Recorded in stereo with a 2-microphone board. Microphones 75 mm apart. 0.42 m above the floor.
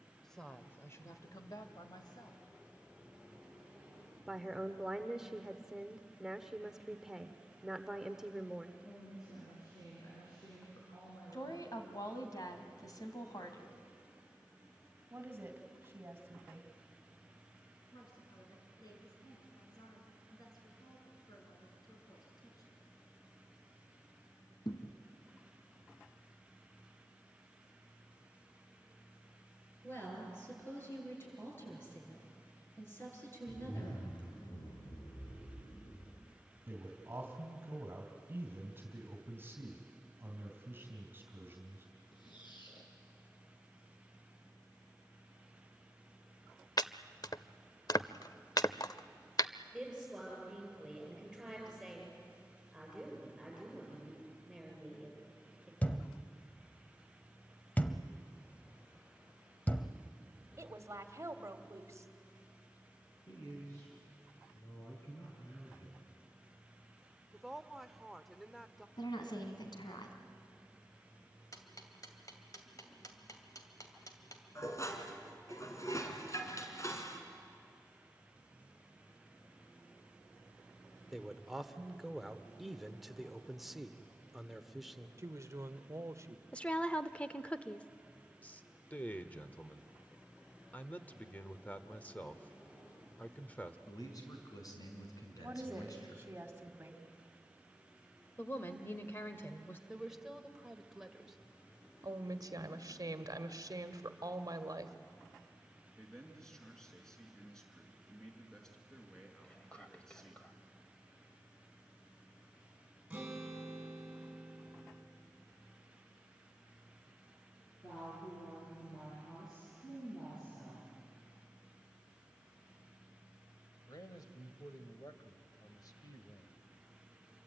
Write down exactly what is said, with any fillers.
Besides, I should have to come back by myself. By her own blindness she had sinned, now she must repay, not by empty remorse. Story of Wali Dad, the Simple Hearted. What is it? She asked simply. Most of Herbert laid his hand upon Zion, and thus recalled her for a moment to a close attention. Well, suppose you were to alter a sin and substitute another in it. They would often go out even to the open sea on their fishing excursions. Bibbs swallowed painfully and contrived to say, I do. I do want you to marry me if... if... It was like hell broke loose. Please. No, I cannot marry you. With all my heart and in that... Better not say anything to her either. They would often go out even to the open sea on their fishing. She was doing all she... Estrella held the cake and cookies. Stay, gentlemen. I meant to begin with that myself. I confess. The leaves were glistening with condensed moisture. What is it? She asked simply. The woman, Nina Carrington, was... There were still the private letters. Oh, Mitzi, I'm ashamed. I'm ashamed for all my life. They then discharged Stacy and his crew and made the best of their way out towards sea. Thou who art in my house, sing thy song. Ran has been putting a record on the ski ring.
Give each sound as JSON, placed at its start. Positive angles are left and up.
{"t": 0.2, "sound": "a woman speaking", "side_deg": 5, "distance_m": 1.7}
{"t": 4.3, "sound": "a woman speaking", "side_deg": -10, "distance_m": 1.0}
{"t": 8.8, "sound": "a woman speaking", "side_deg": 50, "distance_m": 6.0}
{"t": 11.3, "sound": "a woman speaking", "side_deg": 55, "distance_m": 2.5}
{"t": 15.1, "sound": "a woman speaking", "side_deg": -25, "distance_m": 2.5}
{"t": 17.9, "sound": "a woman speaking", "side_deg": 55, "distance_m": 7.0}
{"t": 24.6, "sound": "a thud", "side_deg": 80, "distance_m": 1.3}
{"t": 29.8, "sound": "a woman speaking", "side_deg": 30, "distance_m": 8.0}
{"t": 33.5, "sound": "a zipper", "side_deg": 80, "distance_m": 4.0}
{"t": 36.7, "sound": "a man speaking", "side_deg": -30, "distance_m": 2.5}
{"t": 42.1, "sound": "a squeak", "side_deg": 85, "distance_m": 4.5}
{"t": 46.8, "sound": "chopping", "side_deg": 55, "distance_m": 0.6}
{"t": 49.7, "sound": "a woman speaking", "side_deg": 0, "distance_m": 8.5}
{"t": 55.8, "sound": "a thud", "side_deg": 20, "distance_m": 0.9}
{"t": 60.6, "sound": "a woman speaking", "side_deg": -40, "distance_m": 1.7}
{"t": 63.3, "sound": "a man speaking", "side_deg": 40, "distance_m": 4.5}
{"t": 67.3, "sound": "a woman speaking", "side_deg": 0, "distance_m": 0.9}
{"t": 69.0, "sound": "a woman speaking", "side_deg": 70, "distance_m": 3.5}
{"t": 71.5, "sound": "ticking", "side_deg": 50, "distance_m": 2.5}
{"t": 74.5, "sound": "dishes clattering", "side_deg": 45, "distance_m": 3.0}
{"t": 81.1, "sound": "a man speaking", "side_deg": -5, "distance_m": 1.2}
{"t": 85.2, "sound": "a man speaking", "side_deg": -40, "distance_m": 1.0}
{"t": 86.5, "sound": "a woman speaking", "side_deg": 15, "distance_m": 0.8}
{"t": 88.4, "sound": "a man speaking", "side_deg": 20, "distance_m": 1.0}
{"t": 93.9, "sound": "a man speaking", "side_deg": 55, "distance_m": 5.5}
{"t": 95.4, "sound": "a woman speaking", "side_deg": -25, "distance_m": 2.0}
{"t": 98.4, "sound": "a woman speaking", "side_deg": 30, "distance_m": 1.5}
{"t": 99.9, "sound": "a woman speaking", "side_deg": -5, "distance_m": 2.0}
{"t": 102.0, "sound": "a woman speaking", "side_deg": -55, "distance_m": 1.4}
{"t": 106.0, "sound": "a man speaking", "side_deg": 5, "distance_m": 4.5}
{"t": 109.4, "sound": "whispering", "side_deg": 15, "distance_m": 2.5}
{"t": 113.1, "sound": "a guitar", "side_deg": -15, "distance_m": 3.5}
{"t": 117.8, "sound": "a woman speaking", "side_deg": 55, "distance_m": 9.0}
{"t": 123.9, "sound": "a man speaking", "side_deg": 60, "distance_m": 1.5}